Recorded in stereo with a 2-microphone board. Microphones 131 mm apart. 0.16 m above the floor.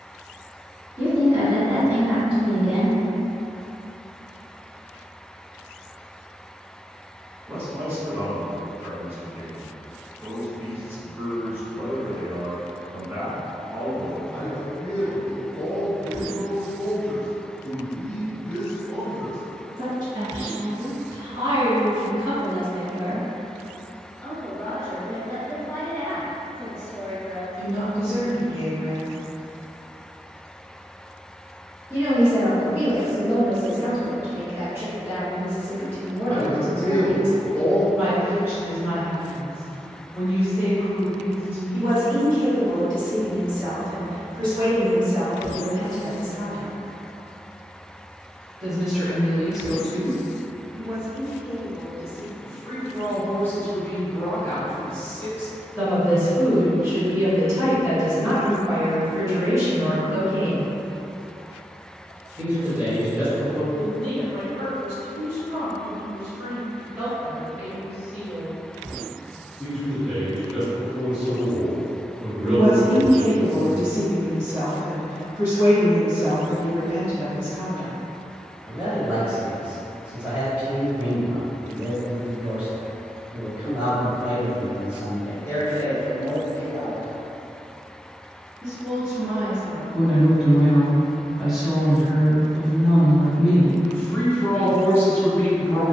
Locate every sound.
1.0 s a woman speaking: 30° right (ahead or behind), 1.6 m; by 3.0 s 5° right (ahead or behind), 1.6 m
7.5 s a man speaking: 20° right (ahead or behind), 1.1 m
14.3 s a man speaking: 10° left (ahead or behind), 1.3 m
19.8 s a woman speaking: 40° right (ahead or behind), 1.9 m
24.2 s a woman speaking: 25° left (ahead or behind), 1.2 m
27.6 s a woman speaking: 40° right (ahead or behind), 1.5 m
31.9 s a woman speaking: 25° right (ahead or behind), 1.6 m
36.3 s a man speaking: 15° left (ahead or behind), 1.7 m
37.9 s a woman speaking: 25° right (ahead or behind), 1.4 m
41.7 s a woman speaking: 35° right (ahead or behind), 1.7 m
48.6 s a woman speaking: 5° right (ahead or behind), 1.2 m
50.8 s a woman speaking: 25° right (ahead or behind), 1.6 m
52.4 s a woman speaking: 15° left (ahead or behind), 1.3 m
55.8 s a woman speaking: 25° right (ahead or behind), 1.4 m
62.4 s a man speaking: 15° right (ahead or behind), 1.3 m
63.7 s a woman speaking: 40° right (ahead or behind), 1.8 m
66.8 s a woman speaking: 25° right (ahead or behind), 1.4 m
69.6 s a man speaking: 10° right (ahead or behind), 1.1 m
72.5 s a woman speaking: 25° right (ahead or behind), 1.1 m
78.7 s a man speaking: 15° right (ahead or behind), 1.4 m
85.5 s a man speaking: 20° left (ahead or behind), 1.1 m
88.6 s a woman speaking: 25° right (ahead or behind), 1.5 m
89.9 s a woman speaking: 5° right (ahead or behind), 1.5 m
93.9 s a woman speaking: 20° left (ahead or behind), 1.8 m